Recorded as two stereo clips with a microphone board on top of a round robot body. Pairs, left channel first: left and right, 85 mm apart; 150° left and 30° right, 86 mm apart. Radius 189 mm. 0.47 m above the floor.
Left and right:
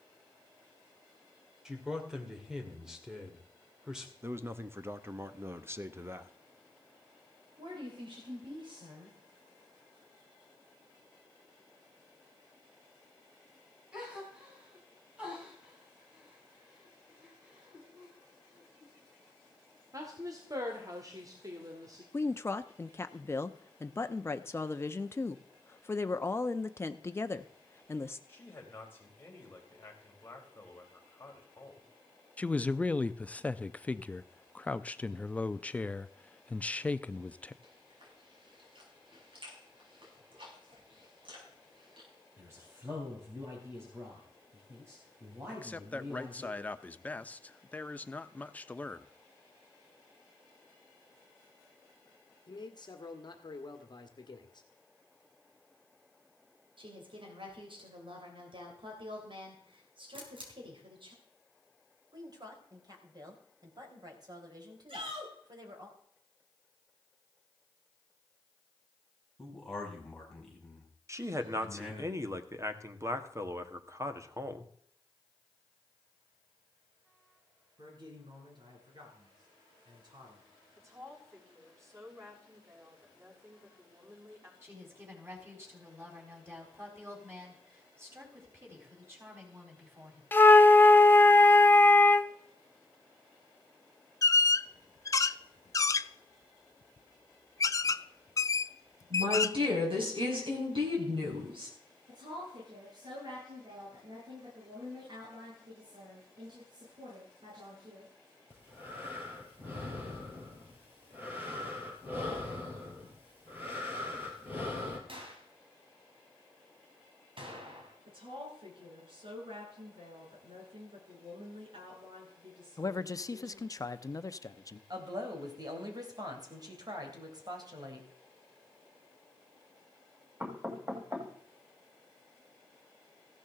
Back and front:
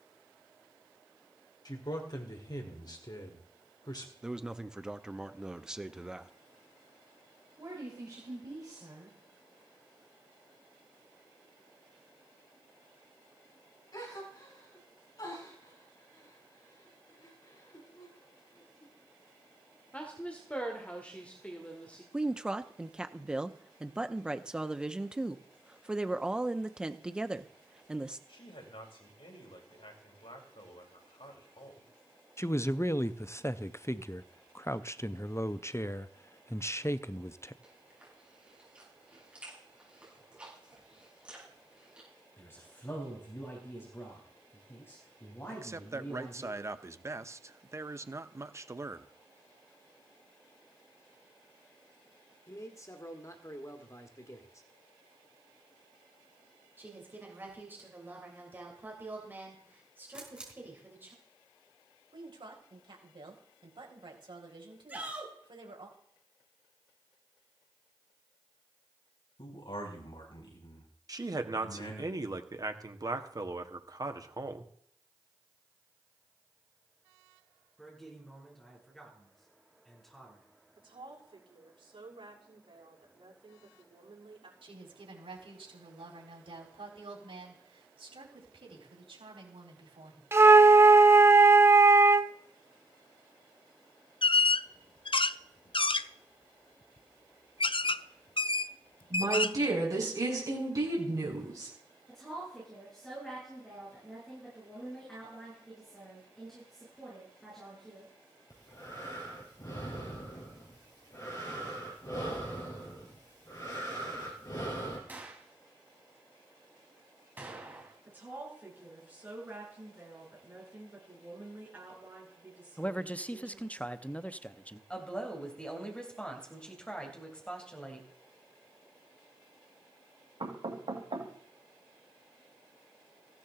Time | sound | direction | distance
1.6 | a man speaking | 175° right | 2.5 m
4.2 | a man speaking | 105° right | 1.1 m
7.6 | a woman speaking | 75° right | 3.5 m
13.9 | a gasp | 165° right | 5.5 m
19.9 | a woman speaking | 135° right | 2 m
22.1 | a woman speaking | 45° left | 0.8 m
28.3 | a man speaking | 150° left | 3.5 m
32.4 | a man speaking | 145° left | 0.8 m
37.6 | chewing | 105° right | 6 m
42.4 | a man speaking | 150° right | 4 m
45.5 | a man speaking | 20° left | 1.0 m
52.5 | a man speaking | 105° left | 1.6 m
56.8 | a woman speaking | 95° right | 3.5 m
60.1 | a camera shutter | 110° right | 4 m
62.1 | a woman speaking | 50° right | 4 m
64.9 | a shout | 100° right | 8 m
69.4 | a man speaking | 175° left | 4.5 m
71.1 | a man speaking | 50° right | 1.6 m
77.8 | a man speaking | 125° right | 6.5 m
80.8 | a woman speaking | 35° right | 6.5 m
84.6 | a woman speaking | 30° right | 4.5 m
90.3 | a flute | 25° left | 0.8 m
94.2 | a squeak | 140° left | 0.6 m
99.1 | a woman speaking | 80° right | 5 m
102.1 | a woman speaking | 125° right | 8.5 m
108.5 | breathing | 160° right | 3.5 m
115.1 | a gunshot | 100° right | 2.5 m
118.1 | a woman speaking | 100° right | 8.5 m
122.8 | a man speaking | 85° left | 0.9 m
124.9 | a woman speaking | 130° right | 3 m
130.4 | knocking | 25° right | 3 m